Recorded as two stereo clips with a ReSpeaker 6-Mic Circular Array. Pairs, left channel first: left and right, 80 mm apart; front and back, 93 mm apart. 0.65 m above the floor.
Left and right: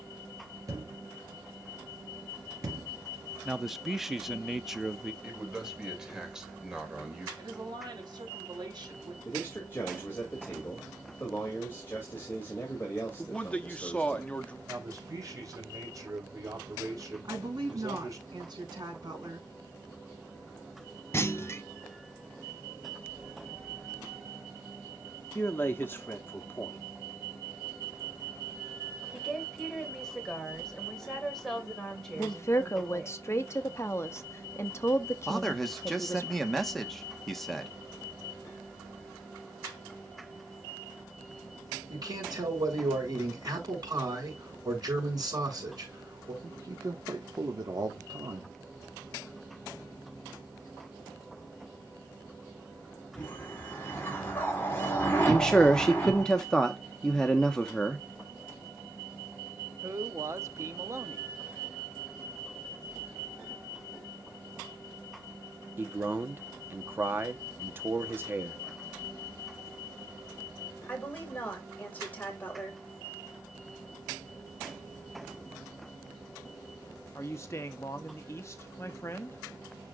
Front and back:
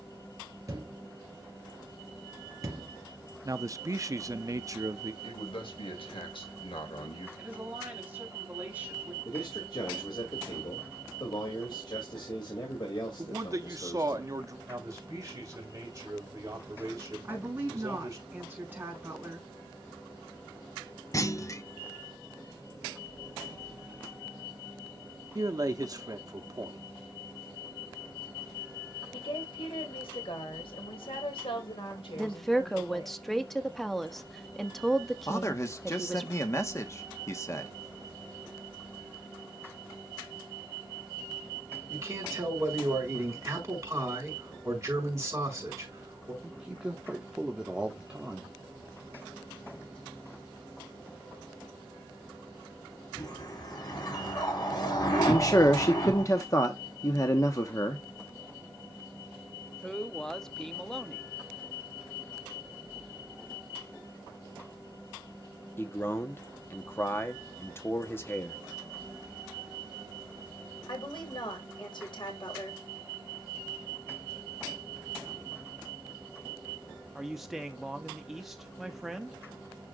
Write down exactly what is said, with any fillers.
Now the species and nature of the... It would thus be a tax not on you. It is a line of circumvallation. The district judge was at the table, the lawyers, justices, and everybody else. The wood that you saw in your... Now the species and nature of the operation... I believe not, answered Tad Butler. Here lay his fretful point. He gave Peter and me cigars, and we sat ourselves in armchairs. Then Ferko went straight to the palace and told the king... Father has just sent me a message, he said. You can't tell whether you are eating apple pie or German sausage. Well, you feel quite full of it all the time. I'm sure she couldn't have thought you had enough of her. Who was P. Maloney? He groaned and cried and tore his hair. I believe not, answered Tad Butler. Are you staying long in the East, my friend?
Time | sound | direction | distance
0.7 | a thud | 130° right | 3 m
3.5 | a man speaking | 170° right | 0.6 m
5.2 | a man speaking | 10° right | 2.5 m
7.4 | a woman speaking | 110° right | 3.5 m
9.2 | a man speaking | 30° left | 2.5 m
13.2 | a man speaking | 155° left | 0.9 m
14.7 | a man speaking | 130° right | 3.5 m
17.2 | a woman speaking | 110° right | 4.5 m
21.1 | a clunk | 40° left | 0.5 m
25.4 | a man speaking | 145° left | 0.8 m
29.1 | a woman speaking | 5° left | 2.5 m
32.2 | a woman speaking | 85° left | 0.7 m
35.3 | a man speaking | 5° left | 1.1 m
41.9 | a man speaking | 120° right | 4.5 m
46.4 | a man speaking | 100° right | 1.4 m
53.1 | a whoosh | 30° left | 2.5 m
55.3 | a man speaking | 15° left | 0.9 m
59.8 | a man speaking | 80° right | 0.7 m
65.8 | a man speaking | 50° right | 0.9 m
70.9 | a woman speaking | 25° left | 3.5 m
77.2 | a man speaking | 95° left | 0.7 m